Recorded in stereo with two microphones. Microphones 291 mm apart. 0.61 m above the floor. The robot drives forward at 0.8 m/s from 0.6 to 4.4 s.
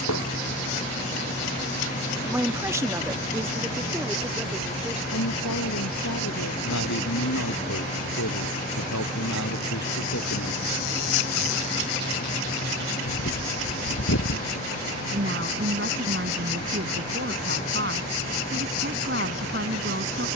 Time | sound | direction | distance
0.1 | hammering | 70° left (ahead or behind) | ?
2.2 | a woman speaking | 10° right (ahead or behind) | ?
5.1 | a woman speaking | 85° left | ?
6.6 | a man speaking | 75° left (ahead or behind) | ?
13.0 | breathing | 70° left (ahead or behind) | ?
15.1 | a woman speaking | 45° right (ahead or behind) | ?